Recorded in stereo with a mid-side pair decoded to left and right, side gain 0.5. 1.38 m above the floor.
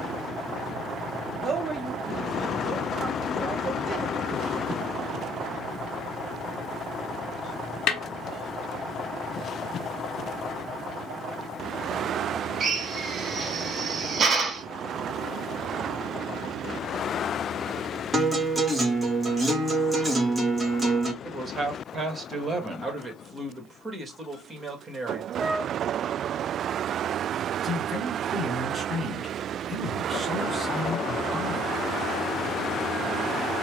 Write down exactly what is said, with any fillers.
Past eleven. Out of it flew the prettiest little female canary. It's very clear and strange. It was so silent and odd.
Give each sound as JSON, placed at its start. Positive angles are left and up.
{"t": 1.3, "sound": "a woman speaking", "azimuth_deg": -30, "distance_m": 1.9}
{"t": 7.9, "sound": "a snare drum", "azimuth_deg": 65, "distance_m": 1.1}
{"t": 12.6, "sound": "a drill", "azimuth_deg": -40, "distance_m": 1.8}
{"t": 18.1, "sound": "a guitar", "azimuth_deg": -15, "distance_m": 1.7}
{"t": 21.2, "sound": "a man speaking", "azimuth_deg": -25, "distance_m": 1.9}
{"t": 22.8, "sound": "a man speaking", "azimuth_deg": -20, "distance_m": 1.9}
{"t": 25.4, "sound": "a flute", "azimuth_deg": -25, "distance_m": 1.8}
{"t": 27.6, "sound": "a man speaking", "azimuth_deg": 15, "distance_m": 1.9}